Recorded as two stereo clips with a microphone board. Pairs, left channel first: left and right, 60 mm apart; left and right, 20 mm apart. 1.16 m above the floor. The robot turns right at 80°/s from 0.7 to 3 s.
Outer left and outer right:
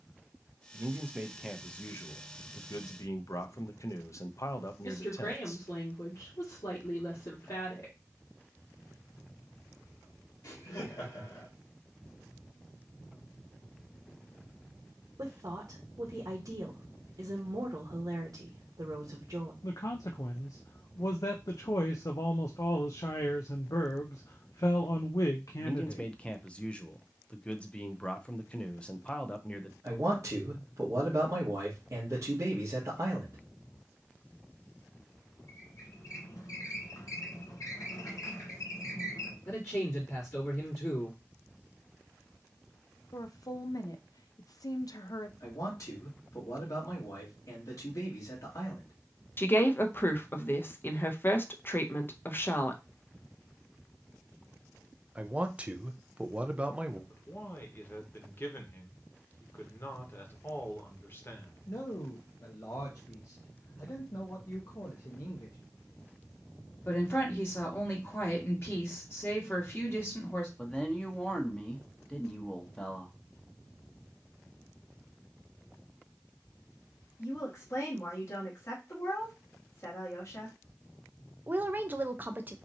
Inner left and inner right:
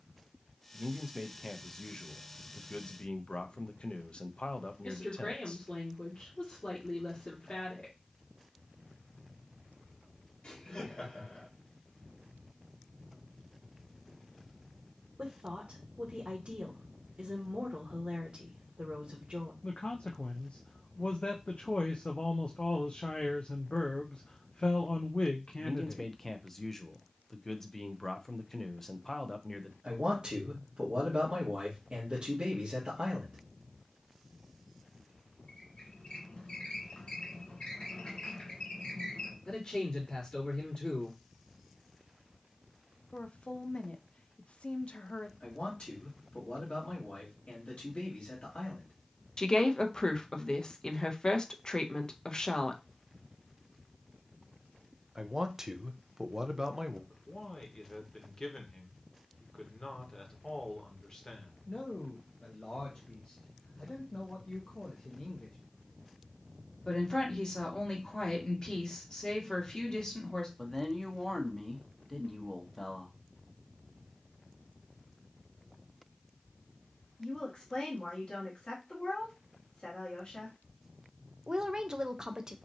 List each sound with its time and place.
0.7 s a man speaking: 55° right, 0.7 m; by 5.7 s 125° left, 0.7 m
4.8 s a woman speaking: 80° left, 1.9 m
10.4 s laughter: 80° left, 1.7 m
15.2 s a woman speaking: 80° right, 1.3 m
19.6 s a man speaking: 70° left (ahead or behind), 0.5 m
25.6 s a man speaking: 20° left (ahead or behind), 0.6 m
29.8 s a man speaking: 55° right (ahead or behind), 1.4 m
35.5 s a squeak: 65° left (ahead or behind), 2.5 m
39.5 s a man speaking: 55° left (ahead or behind), 2.5 m
43.1 s a woman speaking: 85° left, 0.6 m
45.4 s a man speaking: 65° left (ahead or behind), 2 m
49.4 s a woman speaking: 35° left (ahead or behind), 0.7 m
55.1 s a man speaking: 20° right (ahead or behind), 0.6 m
57.1 s a man speaking: 40° left (ahead or behind), 1.3 m
61.7 s a man speaking: 60° left (ahead or behind), 1.1 m
66.8 s a woman speaking: 40° left (ahead or behind), 1.9 m
70.6 s a man speaking: 15° left (ahead or behind), 0.9 m
77.2 s a woman speaking: 50° left (ahead or behind), 2 m
81.5 s a woman speaking: 30° right (ahead or behind), 0.7 m